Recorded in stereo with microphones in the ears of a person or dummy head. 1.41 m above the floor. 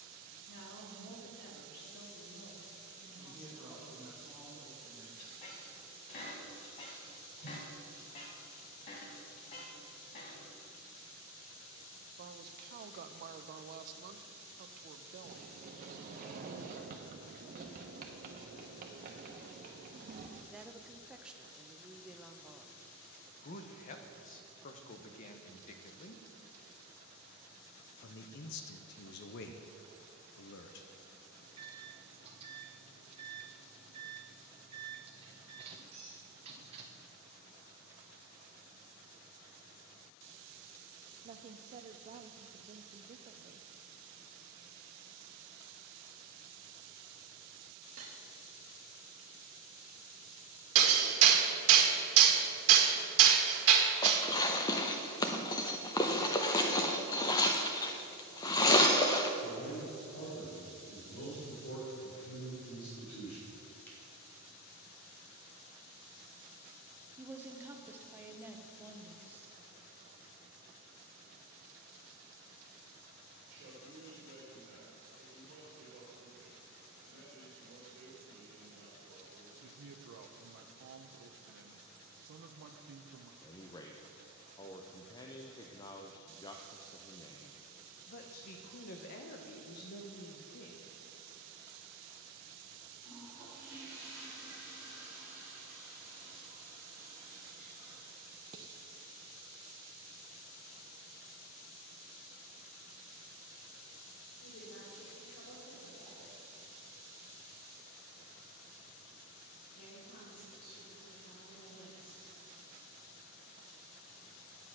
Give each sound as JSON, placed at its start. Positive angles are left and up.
{"t": 0.5, "sound": "a woman speaking", "side_deg": 65, "distance_m": 2.5}
{"t": 3.2, "sound": "a man speaking", "side_deg": -20, "distance_m": 2.5}
{"t": 5.2, "sound": "a squeak", "side_deg": 40, "distance_m": 1.5}
{"t": 12.2, "sound": "a woman speaking", "side_deg": -50, "distance_m": 0.7}
{"t": 15.2, "sound": "a sliding door", "side_deg": -45, "distance_m": 1.1}
{"t": 20.5, "sound": "a woman speaking", "side_deg": -5, "distance_m": 0.6}
{"t": 23.4, "sound": "a man speaking", "side_deg": 45, "distance_m": 0.9}
{"t": 28.0, "sound": "a man speaking", "side_deg": 60, "distance_m": 0.7}
{"t": 31.4, "sound": "a microwave", "side_deg": -35, "distance_m": 1.0}
{"t": 35.9, "sound": "a squeak", "side_deg": -30, "distance_m": 4.0}
{"t": 41.2, "sound": "a woman speaking", "side_deg": -35, "distance_m": 0.5}
{"t": 48.0, "sound": "cutlery clinking", "side_deg": -35, "distance_m": 1.1}
{"t": 50.8, "sound": "hammering", "side_deg": -85, "distance_m": 1.6}
{"t": 54.0, "sound": "dishes clattering", "side_deg": 25, "distance_m": 0.8}
{"t": 59.4, "sound": "a man speaking", "side_deg": 55, "distance_m": 4.0}
{"t": 63.9, "sound": "a finger snap", "side_deg": 15, "distance_m": 2.0}
{"t": 67.2, "sound": "a woman speaking", "side_deg": -15, "distance_m": 1.0}
{"t": 73.5, "sound": "a man speaking", "side_deg": -40, "distance_m": 3.5}
{"t": 79.6, "sound": "a man speaking", "side_deg": -65, "distance_m": 0.7}
{"t": 83.4, "sound": "a man speaking", "side_deg": 25, "distance_m": 0.6}
{"t": 88.1, "sound": "a woman speaking", "side_deg": 55, "distance_m": 0.8}
{"t": 93.0, "sound": "a toilet flushing", "side_deg": -10, "distance_m": 4.5}
{"t": 98.5, "sound": "dishes clattering", "side_deg": -20, "distance_m": 0.6}
{"t": 104.4, "sound": "a woman speaking", "side_deg": 85, "distance_m": 3.5}
{"t": 109.7, "sound": "a woman speaking", "side_deg": 45, "distance_m": 3.5}